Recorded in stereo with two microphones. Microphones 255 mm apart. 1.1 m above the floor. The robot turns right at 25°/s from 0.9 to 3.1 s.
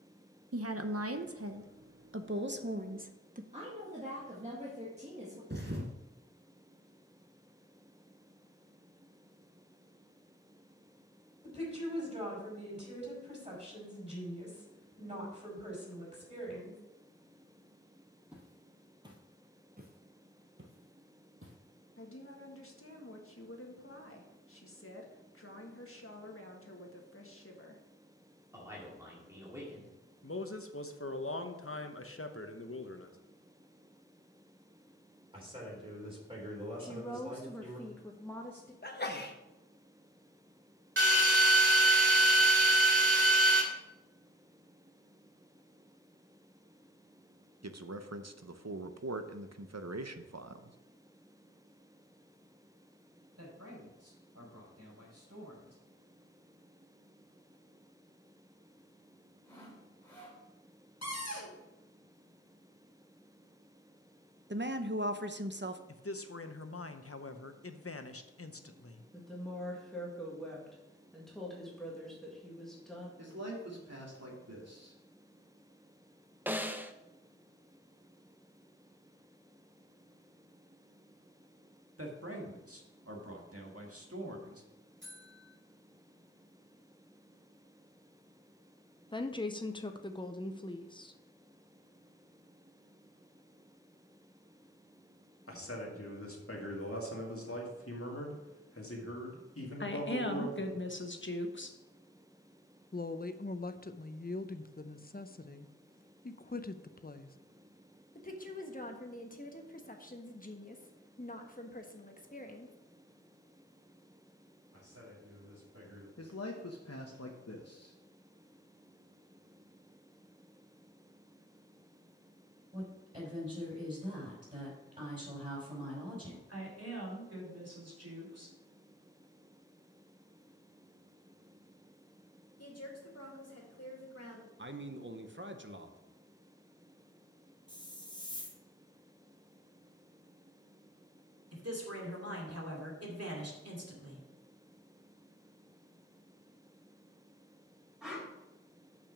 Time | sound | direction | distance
0.5 | a woman speaking | 90° right | 0.8 m
3.5 | a woman speaking | 25° right (ahead or behind) | 1.9 m
5.5 | a thud | 45° right (ahead or behind) | 1.5 m
11.4 | a woman speaking | 25° right (ahead or behind) | 5 m
18.3 | footsteps | 5° right (ahead or behind) | 2 m
22.0 | a woman speaking | 55° left (ahead or behind) | 1.6 m
28.5 | a man speaking | 10° right (ahead or behind) | 2.5 m
30.2 | a man speaking | 55° left (ahead or behind) | 0.9 m
35.3 | a man speaking | 20° right (ahead or behind) | 3 m
36.8 | a woman speaking | 10° left (ahead or behind) | 0.8 m
38.8 | a sneeze | 40° left (ahead or behind) | 1.3 m
41.0 | a drill | 50° right (ahead or behind) | 2 m
47.6 | a man speaking | 80° right | 0.6 m
53.4 | a man speaking | 75° right (ahead or behind) | 4.5 m
59.5 | sawing | 5° left (ahead or behind) | 2.5 m
61.0 | a cupboard door | 80° left | 1.3 m
64.5 | a woman speaking | 45° right (ahead or behind) | 0.7 m
65.9 | a man speaking | 60° left (ahead or behind) | 0.7 m
69.1 | a woman speaking | centre (ahead or behind) | 1.8 m
73.2 | a man speaking | 80° right | 2.5 m
76.5 | a snare drum | 5° right (ahead or behind) | 0.6 m
82.0 | a man speaking | 60° right (ahead or behind) | 1.6 m
85.0 | a buzzer | 50° right (ahead or behind) | 4 m
89.1 | a woman speaking | 20° left (ahead or behind) | 0.5 m
95.5 | a man speaking | 60° left (ahead or behind) | 2 m
99.8 | a woman speaking | 45° left (ahead or behind) | 1.1 m
102.9 | a woman speaking | 35° left (ahead or behind) | 0.5 m
108.2 | a woman speaking | 35° left (ahead or behind) | 1.2 m
114.7 | a man speaking | 70° right (ahead or behind) | 3.5 m
116.2 | a man speaking | 75° left (ahead or behind) | 1.0 m
122.7 | a woman speaking | 30° right (ahead or behind) | 5 m
126.5 | a woman speaking | 70° right (ahead or behind) | 3.5 m
132.6 | a woman speaking | 70° left (ahead or behind) | 2 m
134.6 | a man speaking | 45° right (ahead or behind) | 0.9 m
137.7 | a hiss | 15° left (ahead or behind) | 1.2 m
141.5 | a man speaking | 70° right (ahead or behind) | 2.5 m
148.0 | a whoosh | centre (ahead or behind) | 3 m